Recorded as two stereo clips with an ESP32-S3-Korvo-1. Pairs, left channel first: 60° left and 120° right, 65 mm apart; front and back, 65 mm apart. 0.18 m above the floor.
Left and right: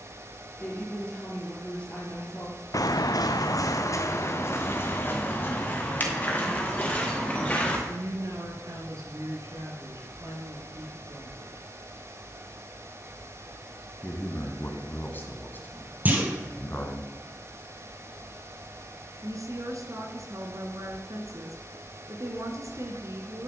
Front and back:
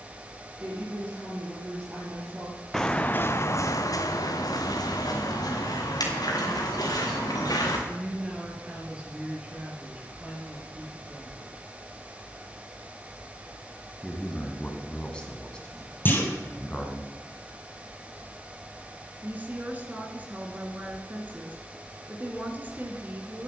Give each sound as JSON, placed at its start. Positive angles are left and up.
{"t": 0.6, "sound": "a woman speaking", "azimuth_deg": 130, "distance_m": 5.0}
{"t": 2.7, "sound": "footsteps", "azimuth_deg": 85, "distance_m": 1.0}
{"t": 7.9, "sound": "a woman speaking", "azimuth_deg": -110, "distance_m": 4.0}
{"t": 14.0, "sound": "a man speaking", "azimuth_deg": 60, "distance_m": 1.6}
{"t": 16.1, "sound": "a clunk", "azimuth_deg": -60, "distance_m": 1.6}
{"t": 19.2, "sound": "a woman speaking", "azimuth_deg": -120, "distance_m": 2.0}